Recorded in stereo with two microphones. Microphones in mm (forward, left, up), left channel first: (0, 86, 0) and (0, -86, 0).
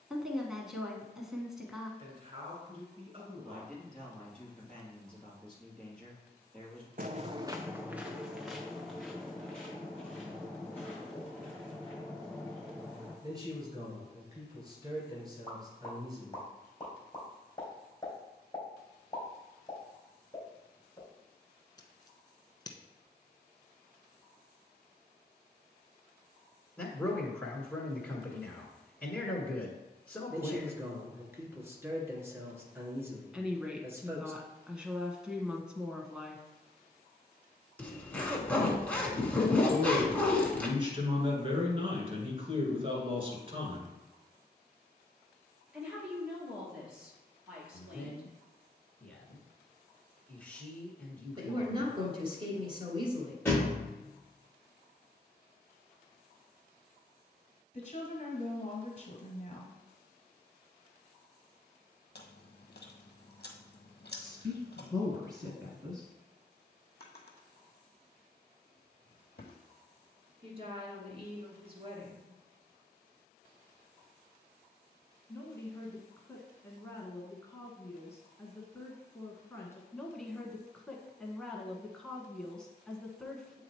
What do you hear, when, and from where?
0.1 s a woman speaking: 5° right (ahead or behind), 1.1 m
2.0 s a man speaking: 30° right (ahead or behind), 2 m
3.5 s a man speaking: 5° left (ahead or behind), 3 m
7.0 s footsteps: 55° right (ahead or behind), 0.6 m; by 13.1 s 10° left (ahead or behind), 7 m
13.2 s a man speaking: 25° right (ahead or behind), 2.5 m
15.5 s a pop: 25° left (ahead or behind), 3 m
21.8 s scissors: 25° left (ahead or behind), 0.8 m
26.8 s a man speaking: 10° left (ahead or behind), 1.3 m
30.3 s a man speaking: 15° right (ahead or behind), 2 m
33.3 s a woman speaking: 5° right (ahead or behind), 1.1 m
37.8 s a zipper: 10° left (ahead or behind), 1.2 m
39.7 s a man speaking: 30° right (ahead or behind), 2 m
45.7 s a woman speaking: 5° right (ahead or behind), 2.5 m
47.7 s a man speaking: 10° left (ahead or behind), 1.4 m
51.4 s a woman speaking: 30° right (ahead or behind), 1.6 m
53.5 s a thud: 15° left (ahead or behind), 2.5 m
57.7 s a woman speaking: 35° left (ahead or behind), 1.8 m
62.1 s chewing: 80° left, 1.3 m
64.2 s a woman speaking: 20° right (ahead or behind), 1.9 m
67.0 s a drawer: 65° left (ahead or behind), 1.2 m
70.4 s a woman speaking: 35° right (ahead or behind), 1.8 m
75.3 s a woman speaking: 15° left (ahead or behind), 1.1 m
79.9 s a woman speaking: 5° left (ahead or behind), 1.1 m